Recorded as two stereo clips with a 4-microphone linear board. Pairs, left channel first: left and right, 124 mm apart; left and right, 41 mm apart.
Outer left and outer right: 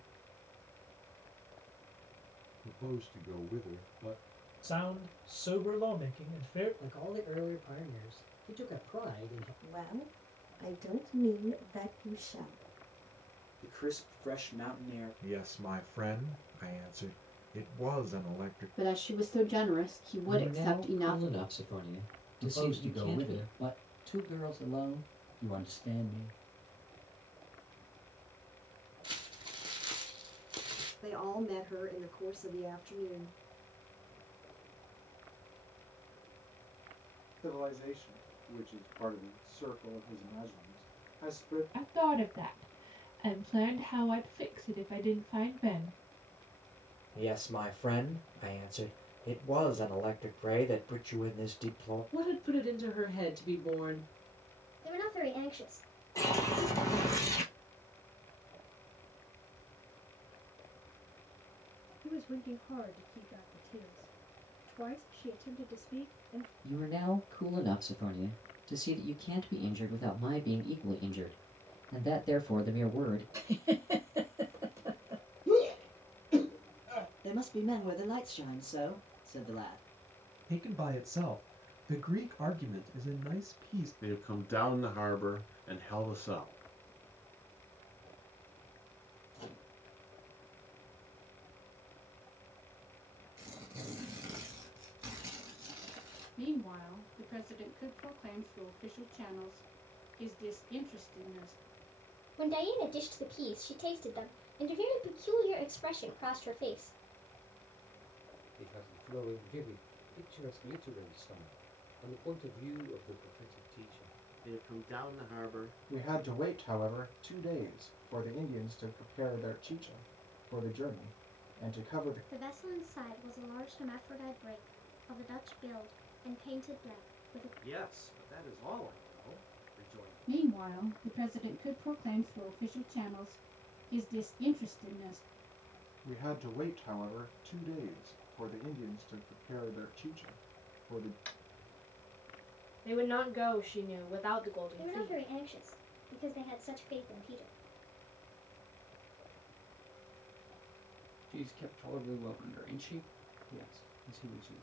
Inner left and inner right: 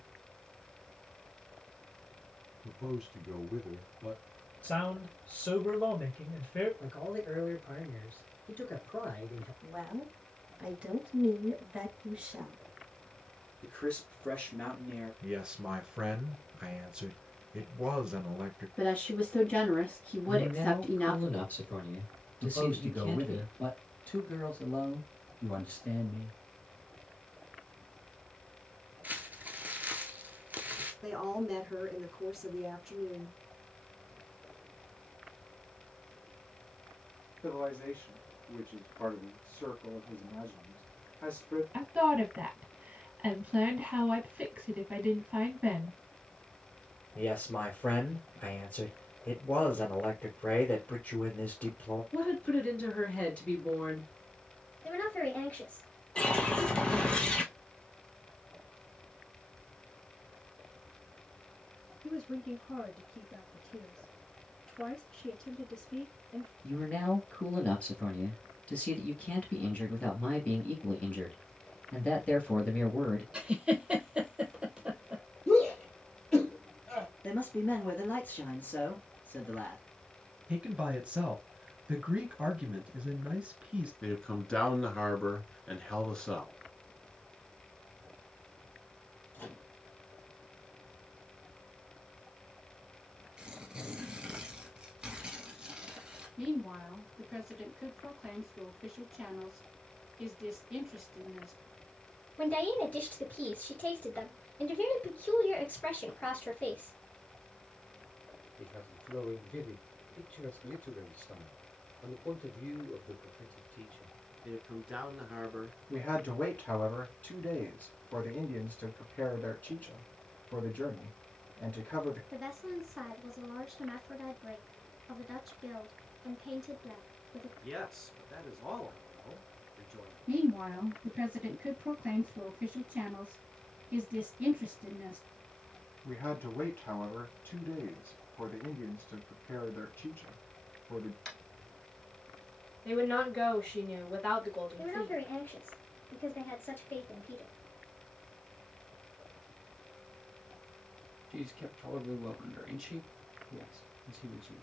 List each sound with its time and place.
2.6 s a man speaking: 10° right (ahead or behind), 1.8 m
4.6 s a man speaking: 40° left (ahead or behind), 2 m
6.8 s a man speaking: 45° left (ahead or behind), 1.9 m
9.6 s a woman speaking: 25° right (ahead or behind), 1.5 m
13.6 s a man speaking: 30° left (ahead or behind), 1.7 m
15.2 s a man speaking: 20° right (ahead or behind), 1.2 m
18.8 s a woman speaking: 35° left (ahead or behind), 1.8 m
20.3 s a man speaking: 45° left (ahead or behind), 2.5 m
22.4 s a man speaking: 40° left (ahead or behind), 1.6 m
29.0 s crumpling: 40° right (ahead or behind), 0.7 m
31.0 s a woman speaking: 10° right (ahead or behind), 1.1 m
37.4 s a man speaking: 40° left (ahead or behind), 1.8 m
41.7 s a woman speaking: 30° right (ahead or behind), 1.8 m
47.1 s a man speaking: 35° left (ahead or behind), 2 m
52.1 s a woman speaking: 35° left (ahead or behind), 1.6 m
54.8 s a woman speaking: 35° left (ahead or behind), 2 m
56.1 s a whoosh: 25° left (ahead or behind), 0.9 m
62.0 s a woman speaking: 15° left (ahead or behind), 1.1 m
66.6 s a man speaking: 30° left (ahead or behind), 1.8 m
73.3 s a giggle: 25° right (ahead or behind), 0.8 m
75.5 s a shout: 20° left (ahead or behind), 1.7 m
77.2 s a man speaking: 45° left (ahead or behind), 1.8 m
80.5 s a man speaking: 25° right (ahead or behind), 1.4 m
84.0 s a man speaking: 20° left (ahead or behind), 1.2 m
89.3 s a microwave: 50° left (ahead or behind), 2 m
93.4 s tearing paper: 20° right (ahead or behind), 1.4 m
96.4 s a woman speaking: 5° right (ahead or behind), 1.5 m
102.4 s a woman speaking: 40° left (ahead or behind), 2.0 m
108.6 s a man speaking: 25° left (ahead or behind), 2 m
114.4 s a man speaking: 15° right (ahead or behind), 1.1 m
115.9 s a man speaking: 40° left (ahead or behind), 2.5 m
122.3 s a woman speaking: centre (ahead or behind), 1.1 m
127.6 s a man speaking: 10° left (ahead or behind), 1.1 m
130.3 s a woman speaking: 30° right (ahead or behind), 2.0 m
136.0 s a man speaking: 55° left (ahead or behind), 2.5 m
141.2 s tapping: 15° left (ahead or behind), 1.4 m
142.8 s a woman speaking: 20° left (ahead or behind), 2 m
144.8 s a woman speaking: 55° left (ahead or behind), 2 m
151.3 s a man speaking: centre (ahead or behind), 1.7 m